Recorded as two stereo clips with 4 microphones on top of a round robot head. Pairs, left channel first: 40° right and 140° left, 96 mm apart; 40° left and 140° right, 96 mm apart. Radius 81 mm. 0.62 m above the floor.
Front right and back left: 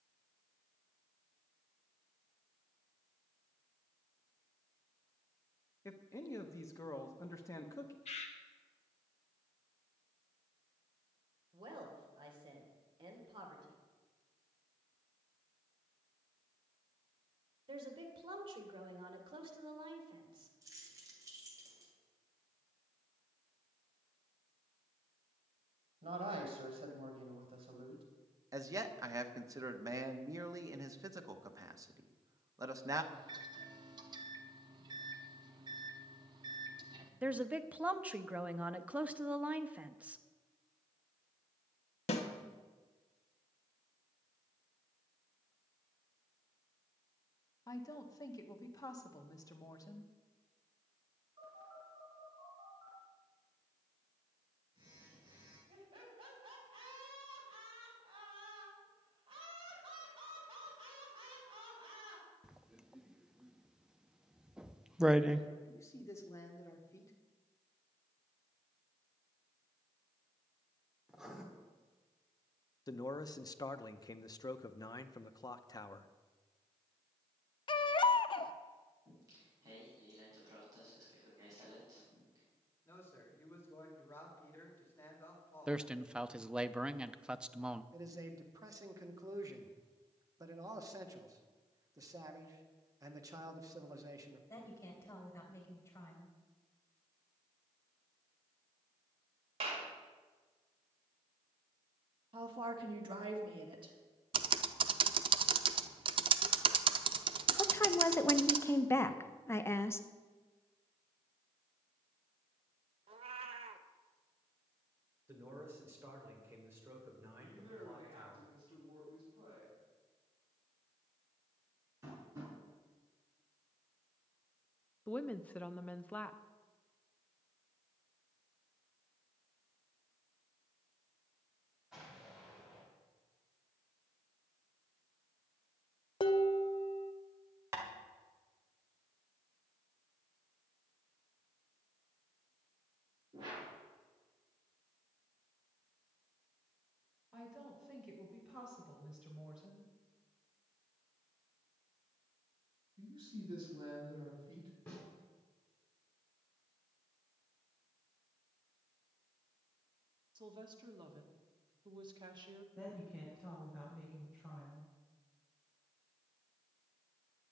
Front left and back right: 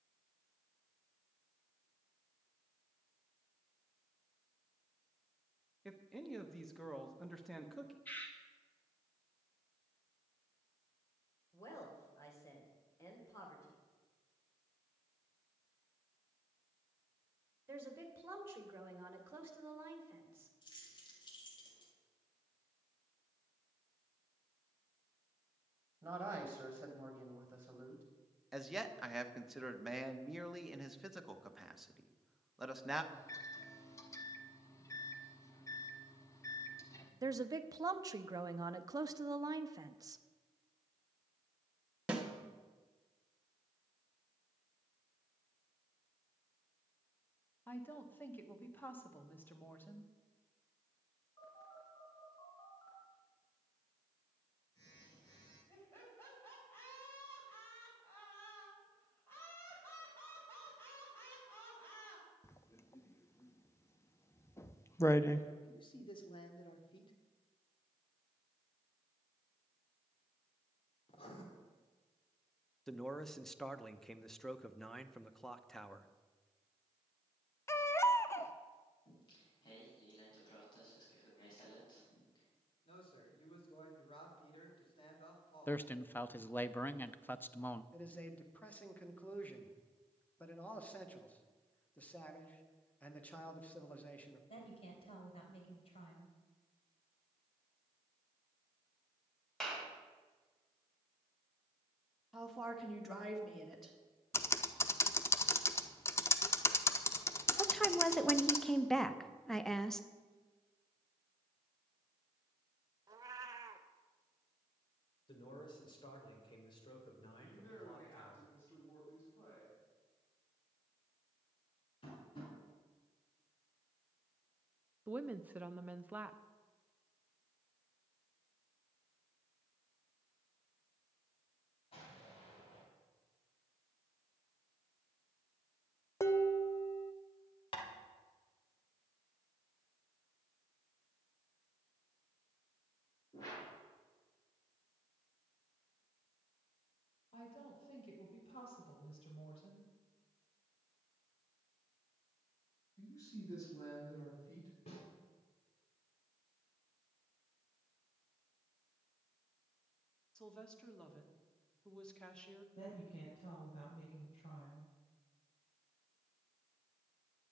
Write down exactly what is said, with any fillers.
If any of these girls understand cooking, As yet, I have considered man merely in his physical capacity. Let us now. There's a big plum tree growing on it close to the line fence. Do you see this land at our feet? Sonorous and startling came the stroke of nine from the clock tower. Thurston felt his laboring and clutched Mon. It is a depressing conclusion, but in all essentials, the savage and the child of civilization. That you can't tell without making me try 'em. How far can you drive me in it? What time was it when he came back? I asked. Sonorous and startling came the stroke of nine Even from the clock tower. Mister Wortley's play. The women sit on the men's lap. I don't think it will be possible, Mister Morton. Do you see this land at our feet? Sylvester Lovett, who was cashier. That you can't tell without making me try 'em.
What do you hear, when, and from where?
5.8 s a man speaking: 45° right, 0.9 m
8.1 s a bird: 30° right, 1.5 m
11.5 s a woman speaking: 100° left, 3 m
17.7 s a woman speaking: 160° left, 2 m
20.6 s keys jangling: 80° left, 2 m
26.0 s a man speaking: 150° left, 3 m
28.5 s a man speaking: 135° left, 1.1 m
33.1 s a microwave: 100° left, 1.2 m
37.2 s a woman speaking: 155° right, 0.7 m
42.1 s a snare drum: 60° right, 1.3 m
47.7 s a woman speaking: 20° right, 1.5 m
51.4 s a phone buzzing: 95° left, 5 m
55.7 s laughter: 110° left, 5.5 m
62.4 s writing: 65° left, 0.7 m
65.6 s a man speaking: 15° left, 1.8 m
71.1 s writing: 55° left, 2 m
72.9 s a man speaking: 40° right, 0.7 m
77.7 s a baby crying: 20° right, 0.7 m
79.0 s singing: 85° left, 5.5 m
82.8 s a man speaking: 25° left, 3 m
85.7 s a man speaking: 75° left, 0.6 m
87.9 s a man speaking: 110° left, 1.6 m
94.5 s a woman speaking: 20° left, 3.5 m
99.6 s a clap: 130° left, 3.5 m
102.3 s a woman speaking: 135° left, 1.8 m
104.3 s typing on a keyboard: 105° left, 0.6 m
107.6 s a woman speaking: 40° right, 0.8 m
113.1 s a cat meowing: 165° left, 0.7 m
115.3 s a man speaking: 75° left, 3.5 m
117.4 s a woman speaking: 105° left, 5.5 m
122.0 s tapping: 80° left, 5.5 m
125.1 s a woman speaking: 90° right, 0.6 m
131.9 s an explosion: 55° left, 5 m
136.2 s dishes clattering: 15° right, 0.7 m
137.7 s tapping: 75° left, 1.8 m
143.3 s a whoosh: 95° left, 6.5 m
147.3 s a woman speaking: 55° left, 3.5 m
153.0 s a man speaking: 100° left, 6 m
154.9 s a snare drum: 40° left, 5 m
160.3 s a woman speaking: 120° left, 1.8 m
162.8 s a woman speaking: 60° left, 3.5 m